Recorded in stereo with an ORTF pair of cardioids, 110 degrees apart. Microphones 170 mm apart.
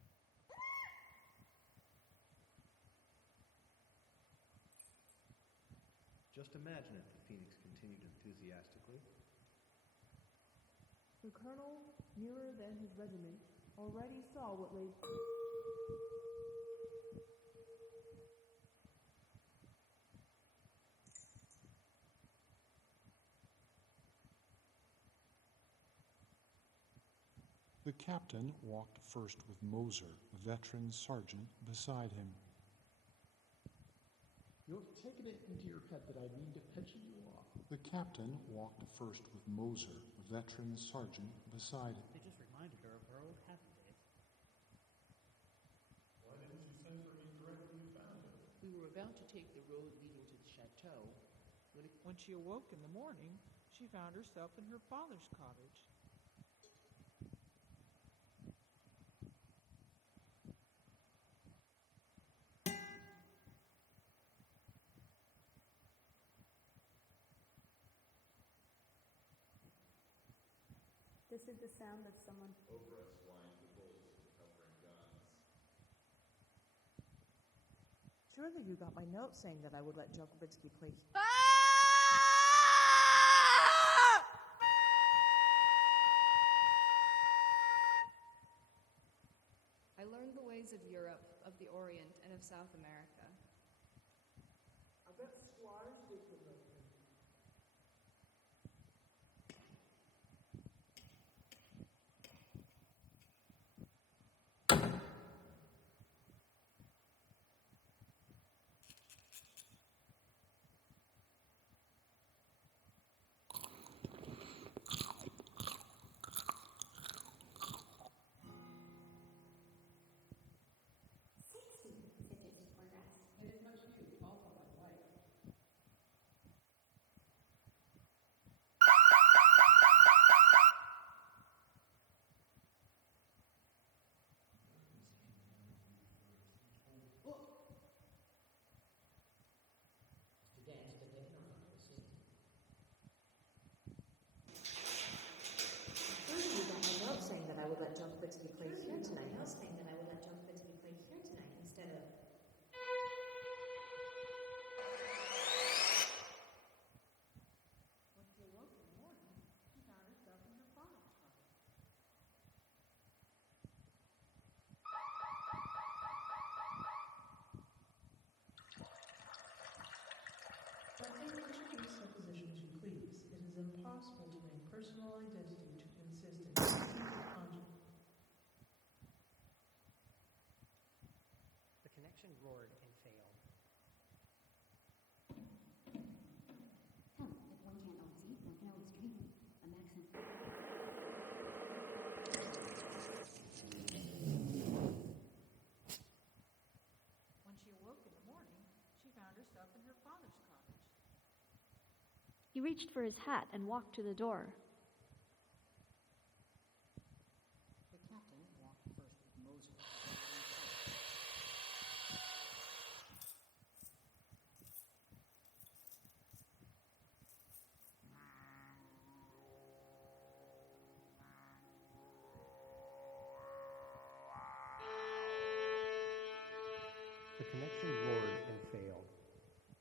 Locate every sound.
0.5 s a baby crying: 25° left, 2.5 m
4.7 s keys jangling: 10° left, 4 m
6.3 s a man speaking: 55° left, 1.9 m
11.2 s a woman speaking: 15° left, 1.4 m
15.0 s a clink: 15° left, 2.0 m
21.1 s keys jangling: 15° right, 4 m
27.9 s a man speaking: 35° right, 0.7 m
34.7 s a man speaking: 30° left, 1.7 m
37.7 s a man speaking: 30° left, 1.6 m
42.1 s a man speaking: 50° right, 1.6 m
46.2 s a man speaking: 55° right, 9.5 m
48.6 s a woman speaking: 55° right, 2.0 m
52.0 s a woman speaking: 40° right, 0.7 m
56.6 s a cowbell: 45° left, 6 m
62.7 s a guitar: 40° left, 1.5 m
69.6 s typing on a keyboard: 15° left, 1.8 m
72.7 s a man speaking: straight ahead, 6.5 m
78.3 s a woman speaking: 20° left, 1.1 m
81.2 s a shout: 5° right, 0.9 m
84.6 s a flute: 70° left, 0.5 m
90.0 s a woman speaking: 55° right, 1.6 m
95.1 s a woman speaking: 15° right, 6 m
99.5 s chopping: 65° left, 4.5 m
104.7 s a door slam: 30° left, 1.1 m
108.8 s a camera shutter: 55° left, 3 m
113.5 s chewing: 35° right, 0.9 m
118.4 s a guitar: 40° right, 9 m
121.4 s a woman speaking: 10° right, 6 m
123.4 s a woman speaking: 30° right, 10 m
128.8 s an alarm: 50° right, 0.6 m
134.5 s a man speaking: 50° right, 9.5 m
137.2 s a shout: 25° left, 4 m
140.4 s a man speaking: 30° right, 7 m
144.5 s crushing: 35° right, 1.7 m
146.2 s a woman speaking: 20° right, 5 m
148.6 s a woman speaking: 50° right, 6.5 m
152.7 s a violin: 5° left, 1.5 m
154.8 s sawing: 60° left, 2.5 m
158.2 s a woman speaking: 10° left, 4 m
164.8 s an alarm: 5° left, 3.5 m
168.6 s a running tap: 60° left, 4 m
171.0 s a woman speaking: straight ahead, 8 m
176.6 s a gunshot: 20° right, 1.0 m
181.8 s a man speaking: 55° right, 1.5 m
185.3 s a rattle: 35° left, 4.5 m
187.2 s a woman speaking: 50° left, 4 m
190.1 s boiling: 10° right, 1.1 m
192.2 s a bird: 60° right, 4 m
193.6 s tape being pulled: 50° right, 0.8 m
197.4 s a woman speaking: 5° right, 3.5 m
202.6 s a woman speaking: 5° left, 0.6 m
207.9 s a man speaking: 25° right, 3 m
209.8 s a drill: 35° right, 3.5 m
213.1 s keys jangling: 45° left, 2.5 m
218.0 s singing: 15° left, 1.3 m
224.8 s a violin: 5° left, 5.5 m
227.4 s a man speaking: 50° right, 1.0 m